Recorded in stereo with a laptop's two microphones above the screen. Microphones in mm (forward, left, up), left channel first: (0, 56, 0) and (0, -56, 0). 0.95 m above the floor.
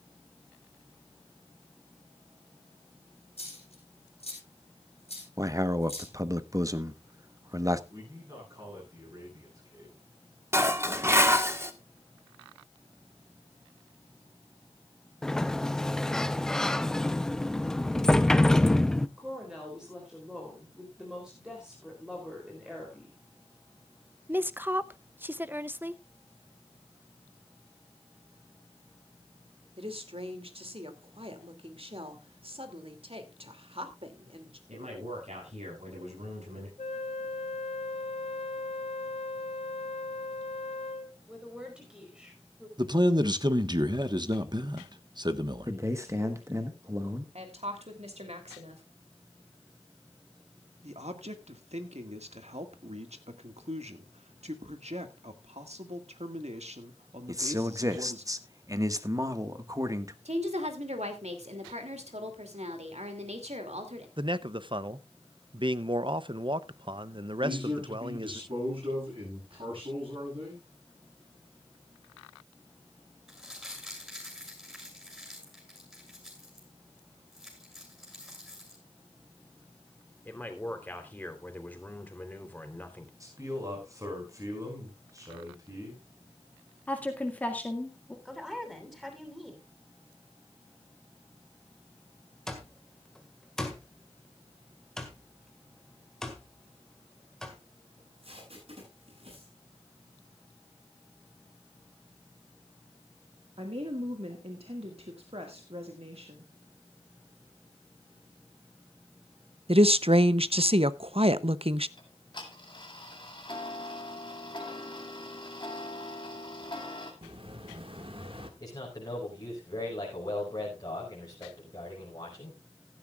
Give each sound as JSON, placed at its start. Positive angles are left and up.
{"t": 3.4, "sound": "a dropped coin", "side_deg": 65, "distance_m": 4.5}
{"t": 5.4, "sound": "a man speaking", "side_deg": -30, "distance_m": 1.1}
{"t": 7.9, "sound": "a man speaking", "side_deg": -35, "distance_m": 9.0}
{"t": 10.5, "sound": "dishes clattering", "side_deg": -25, "distance_m": 1.4}
{"t": 15.2, "sound": "a sliding door", "side_deg": 5, "distance_m": 0.7}
{"t": 19.2, "sound": "a woman speaking", "side_deg": -5, "distance_m": 3.0}
{"t": 24.3, "sound": "a woman speaking", "side_deg": -20, "distance_m": 0.6}
{"t": 29.8, "sound": "a woman speaking", "side_deg": -55, "distance_m": 2.5}
{"t": 34.7, "sound": "a man speaking", "side_deg": -85, "distance_m": 8.0}
{"t": 36.8, "sound": "a flute", "side_deg": 70, "distance_m": 1.3}
{"t": 41.3, "sound": "a woman speaking", "side_deg": -10, "distance_m": 5.0}
{"t": 42.8, "sound": "a man speaking", "side_deg": -40, "distance_m": 1.1}
{"t": 45.7, "sound": "a man speaking", "side_deg": -25, "distance_m": 1.1}
{"t": 47.4, "sound": "a woman speaking", "side_deg": -70, "distance_m": 3.0}
{"t": 50.8, "sound": "a man speaking", "side_deg": -75, "distance_m": 1.8}
{"t": 57.3, "sound": "a man speaking", "side_deg": -30, "distance_m": 1.4}
{"t": 60.2, "sound": "a woman speaking", "side_deg": -80, "distance_m": 2.5}
{"t": 64.2, "sound": "a man speaking", "side_deg": -45, "distance_m": 0.6}
{"t": 67.4, "sound": "a man speaking", "side_deg": -55, "distance_m": 8.5}
{"t": 73.3, "sound": "crumpling", "side_deg": -5, "distance_m": 8.5}
{"t": 80.2, "sound": "a man speaking", "side_deg": 15, "distance_m": 3.0}
{"t": 83.2, "sound": "a man speaking", "side_deg": -30, "distance_m": 5.5}
{"t": 86.9, "sound": "a woman speaking", "side_deg": 15, "distance_m": 1.9}
{"t": 88.2, "sound": "a woman speaking", "side_deg": -5, "distance_m": 7.5}
{"t": 92.5, "sound": "an alarm clock", "side_deg": 5, "distance_m": 1.8}
{"t": 98.0, "sound": "tape being pulled", "side_deg": -60, "distance_m": 8.0}
{"t": 103.6, "sound": "a woman speaking", "side_deg": -65, "distance_m": 1.7}
{"t": 109.7, "sound": "a woman speaking", "side_deg": -60, "distance_m": 0.7}
{"t": 112.0, "sound": "ticking", "side_deg": 45, "distance_m": 2.5}
{"t": 117.2, "sound": "an explosion", "side_deg": -55, "distance_m": 1.9}
{"t": 118.6, "sound": "a man speaking", "side_deg": 35, "distance_m": 5.0}